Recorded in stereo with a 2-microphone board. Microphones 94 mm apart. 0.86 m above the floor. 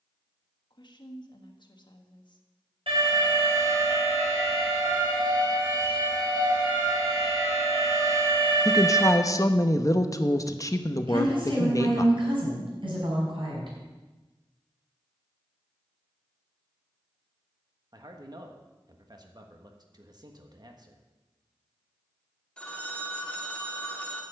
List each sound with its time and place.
0.7 s a woman speaking: 55° left (ahead or behind), 1.4 m
2.9 s an alarm: 80° right, 6 m
8.7 s a woman speaking: 35° left (ahead or behind), 0.9 m
11.1 s a woman speaking: 65° right (ahead or behind), 6 m
17.9 s a man speaking: 45° right (ahead or behind), 1.4 m
22.6 s a phone ringing: 10° left (ahead or behind), 1.4 m